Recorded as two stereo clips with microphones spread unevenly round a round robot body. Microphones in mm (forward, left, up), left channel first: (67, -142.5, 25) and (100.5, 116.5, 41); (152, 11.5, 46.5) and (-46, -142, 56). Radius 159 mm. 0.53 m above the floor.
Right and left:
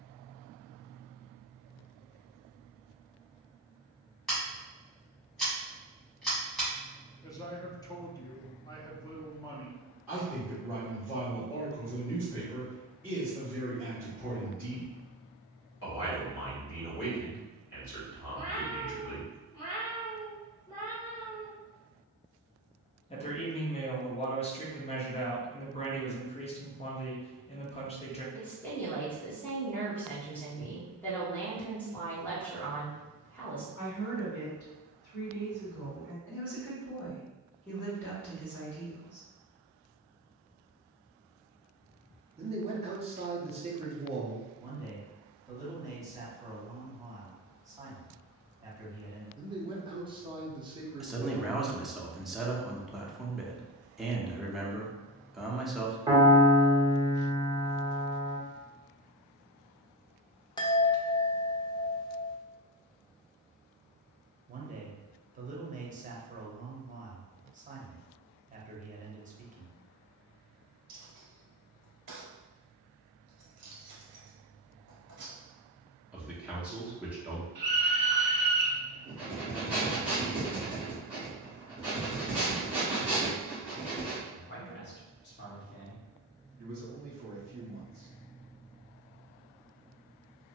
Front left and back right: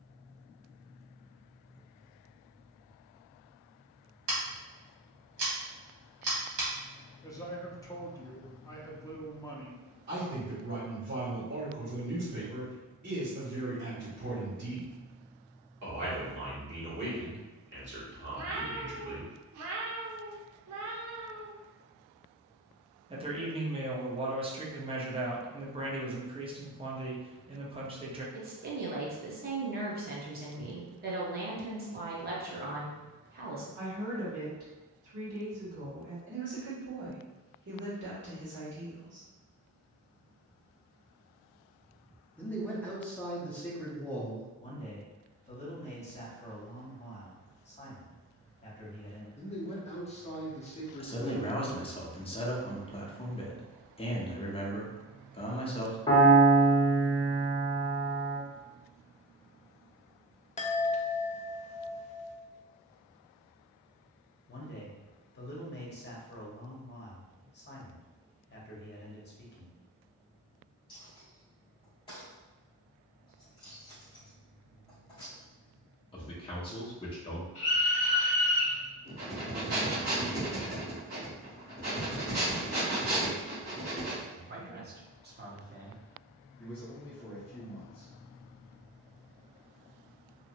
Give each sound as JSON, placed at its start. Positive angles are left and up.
{"t": 4.3, "sound": "scissors", "azimuth_deg": 170, "distance_m": 0.7}
{"t": 7.2, "sound": "a man speaking", "azimuth_deg": -30, "distance_m": 0.8}
{"t": 10.1, "sound": "a man speaking", "azimuth_deg": 170, "distance_m": 1.4}
{"t": 15.8, "sound": "a man speaking", "azimuth_deg": -115, "distance_m": 1.6}
{"t": 18.3, "sound": "a cat meowing", "azimuth_deg": -175, "distance_m": 0.6}
{"t": 23.1, "sound": "a man speaking", "azimuth_deg": -95, "distance_m": 0.8}
{"t": 28.3, "sound": "a woman speaking", "azimuth_deg": -175, "distance_m": 0.8}
{"t": 33.8, "sound": "a woman speaking", "azimuth_deg": -140, "distance_m": 1.9}
{"t": 36.3, "sound": "a woman speaking", "azimuth_deg": -175, "distance_m": 1.6}
{"t": 42.4, "sound": "a man speaking", "azimuth_deg": 100, "distance_m": 0.7}
{"t": 44.6, "sound": "a man speaking", "azimuth_deg": 10, "distance_m": 1.4}
{"t": 49.4, "sound": "a man speaking", "azimuth_deg": 20, "distance_m": 0.8}
{"t": 51.0, "sound": "a man speaking", "azimuth_deg": -10, "distance_m": 0.7}
{"t": 56.1, "sound": "a piano", "azimuth_deg": 35, "distance_m": 1.2}
{"t": 60.6, "sound": "a chime", "azimuth_deg": -25, "distance_m": 0.6}
{"t": 64.5, "sound": "a man speaking", "azimuth_deg": 30, "distance_m": 0.9}
{"t": 70.9, "sound": "a dropped coin", "azimuth_deg": 115, "distance_m": 1.3}
{"t": 76.1, "sound": "a man speaking", "azimuth_deg": -5, "distance_m": 0.7}
{"t": 77.5, "sound": "a scream", "azimuth_deg": 50, "distance_m": 1.2}
{"t": 79.0, "sound": "breathing", "azimuth_deg": 170, "distance_m": 1.6}
{"t": 84.3, "sound": "a man speaking", "azimuth_deg": -110, "distance_m": 1.1}
{"t": 86.6, "sound": "a man speaking", "azimuth_deg": 110, "distance_m": 0.8}